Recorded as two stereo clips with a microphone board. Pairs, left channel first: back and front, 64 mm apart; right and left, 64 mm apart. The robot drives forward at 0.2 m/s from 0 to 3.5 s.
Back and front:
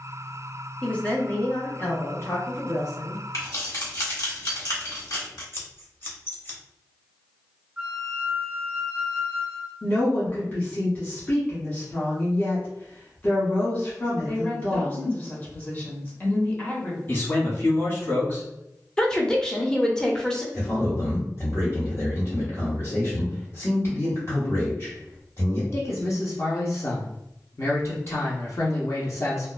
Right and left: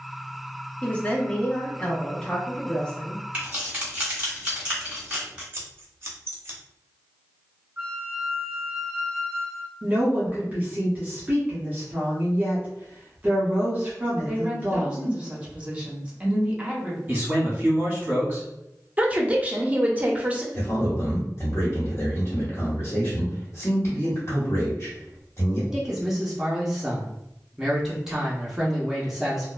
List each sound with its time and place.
0.8 s a woman speaking: 125° right, 0.5 m; by 3.2 s 165° right, 0.8 m
3.3 s keys jangling: 155° left, 1.3 m
5.5 s scissors: 130° left, 0.7 m
7.8 s a flute: 75° left, 0.6 m
9.8 s a woman speaking: 130° left, 1.2 m
14.2 s a woman speaking: 140° left, 0.8 m
17.1 s a man speaking: 140° left, 1.2 m
19.0 s a woman speaking: 110° left, 0.5 m
20.5 s a man speaking: 140° right, 1.4 m
25.7 s a man speaking: 170° left, 0.6 m